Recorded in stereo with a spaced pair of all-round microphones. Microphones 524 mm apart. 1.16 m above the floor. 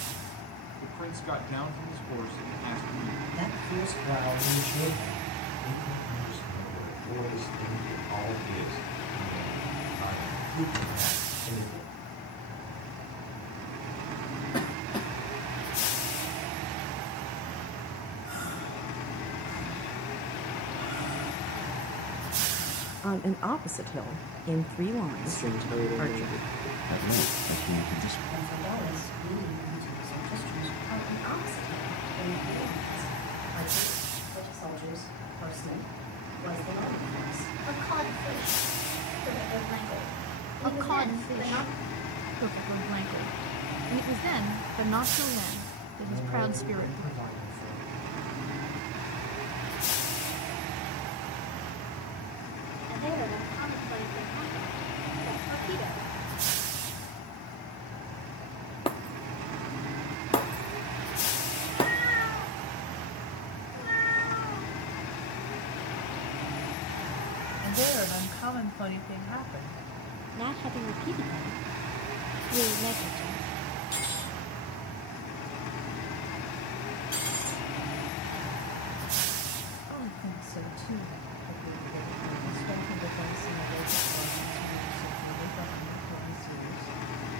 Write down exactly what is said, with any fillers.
The prince got down from his horse and asked me, "That fierce cloud in the shade, they can't understand what a glorious thing it all is. I am looking at anything." On an opposite hill, in three lines, archery. At night, that's when you can just... And for dollars, we need to do some gestures on an opposite hill, in three lines, archery, which soldiers, horsemen, was the Roman force. A codfish. Look at the blanco. A codfish. Look at the blanco. And it was then, but not till then, that his proud spirit died. There, the common plane can happen. The torpedo. And there, an uncommon funny thing happened. Not having repeated them, through negligence. I think so too.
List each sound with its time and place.
0.8 s a man speaking: 40° left (ahead or behind), 2 m
3.4 s a man speaking: 55° left (ahead or behind), 7 m
5.6 s a man speaking: 30° left (ahead or behind), 9 m
10.8 s snoring: 45° left (ahead or behind), 2.5 m
14.5 s a cough: 10° left (ahead or behind), 1.3 m
18.2 s a gasp: 35° left (ahead or behind), 5 m
23.0 s a woman speaking: 5° left (ahead or behind), 0.6 m
25.2 s a man speaking: 15° left (ahead or behind), 3 m
26.9 s a man speaking: 45° left (ahead or behind), 1.0 m
28.3 s a woman speaking: 85° left, 6.5 m
30.9 s a woman speaking: 80° left, 7 m
37.7 s a woman speaking: 85° left, 5 m
40.6 s a woman speaking: 40° right (ahead or behind), 0.5 m
46.0 s a man speaking: 50° left (ahead or behind), 8 m
52.9 s a woman speaking: 30° left (ahead or behind), 4 m
58.9 s breaking glass: 10° left (ahead or behind), 1.4 m
61.6 s a cat meowing: 55° left (ahead or behind), 3.5 m
67.6 s a woman speaking: 65° left (ahead or behind), 1.3 m
70.4 s a woman speaking: 10° right (ahead or behind), 0.6 m
73.9 s cutlery clinking: 45° left (ahead or behind), 3.5 m
79.9 s a woman speaking: 75° left (ahead or behind), 1.6 m